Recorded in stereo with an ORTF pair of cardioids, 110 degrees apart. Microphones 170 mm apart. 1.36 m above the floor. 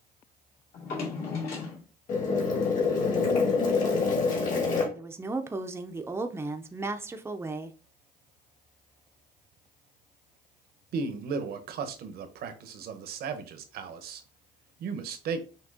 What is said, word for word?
There was no opposing the old man's masterful way. Being little accustomed to the practices of the savages, Alice, you mistake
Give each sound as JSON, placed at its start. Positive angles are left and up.
{"t": 0.7, "sound": "a drawer", "azimuth_deg": 65, "distance_m": 2.0}
{"t": 2.1, "sound": "boiling", "azimuth_deg": 50, "distance_m": 1.9}
{"t": 5.0, "sound": "a woman speaking", "azimuth_deg": -15, "distance_m": 0.5}
{"t": 10.9, "sound": "a man speaking", "azimuth_deg": -70, "distance_m": 0.9}